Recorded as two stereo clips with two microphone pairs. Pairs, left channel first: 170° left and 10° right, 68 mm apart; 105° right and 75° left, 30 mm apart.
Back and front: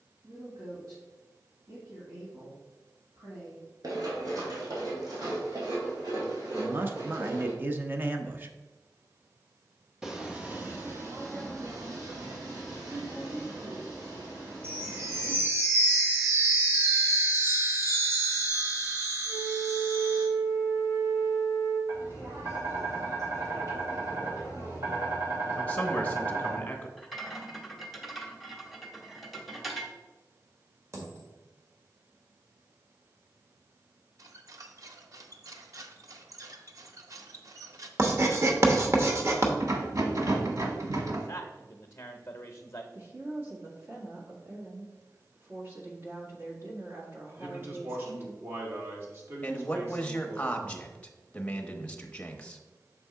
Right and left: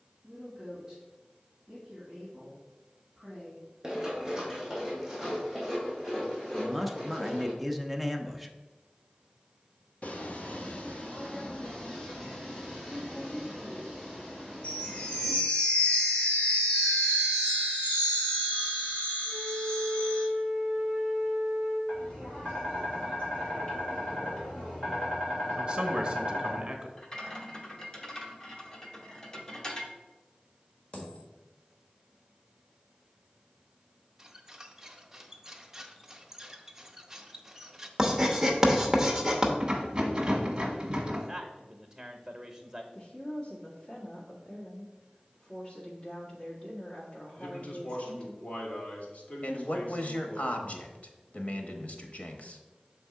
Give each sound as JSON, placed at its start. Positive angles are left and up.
{"t": 0.2, "sound": "a woman speaking", "azimuth_deg": 5, "distance_m": 1.9}
{"t": 3.8, "sound": "running footsteps", "azimuth_deg": 10, "distance_m": 2.0}
{"t": 6.5, "sound": "a man speaking", "azimuth_deg": -20, "distance_m": 0.6}
{"t": 10.0, "sound": "footsteps", "azimuth_deg": -95, "distance_m": 1.1}
{"t": 14.6, "sound": "a chime", "azimuth_deg": -55, "distance_m": 1.9}
{"t": 19.2, "sound": "a flute", "azimuth_deg": 5, "distance_m": 3.0}
{"t": 21.9, "sound": "tapping", "azimuth_deg": -45, "distance_m": 2.5}
{"t": 25.6, "sound": "a man speaking", "azimuth_deg": 115, "distance_m": 0.9}
{"t": 27.0, "sound": "a rattle", "azimuth_deg": -100, "distance_m": 0.8}
{"t": 30.9, "sound": "a dropped coin", "azimuth_deg": -55, "distance_m": 1.5}
{"t": 34.2, "sound": "a squeak", "azimuth_deg": 5, "distance_m": 0.6}
{"t": 38.0, "sound": "writing", "azimuth_deg": 5, "distance_m": 0.9}
{"t": 39.6, "sound": "a rattle", "azimuth_deg": 15, "distance_m": 1.3}
{"t": 41.3, "sound": "a man speaking", "azimuth_deg": 135, "distance_m": 0.7}
{"t": 42.9, "sound": "a woman speaking", "azimuth_deg": -55, "distance_m": 1.6}
{"t": 47.4, "sound": "a man speaking", "azimuth_deg": -65, "distance_m": 1.6}
{"t": 49.4, "sound": "a man speaking", "azimuth_deg": -120, "distance_m": 0.9}